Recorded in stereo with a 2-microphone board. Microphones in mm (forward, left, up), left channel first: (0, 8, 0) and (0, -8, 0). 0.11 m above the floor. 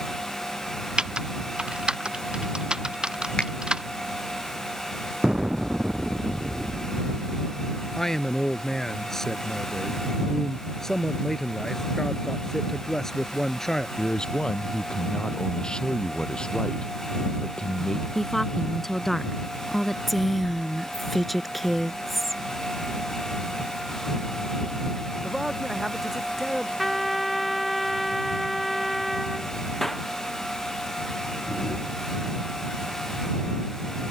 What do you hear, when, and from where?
1.0 s typing on a keyboard: 70° right (ahead or behind)
3.4 s a finger snap: 85° left
5.2 s an explosion: 85° right
8.0 s a man speaking: 30° left (ahead or behind)
14.0 s a man speaking: 65° left (ahead or behind)
18.1 s a woman speaking: 20° left (ahead or behind)
20.1 s a woman speaking: 5° left (ahead or behind)
25.2 s a man speaking: 20° right (ahead or behind)
26.8 s a trumpet: centre (ahead or behind)
29.8 s a clap: 20° left (ahead or behind)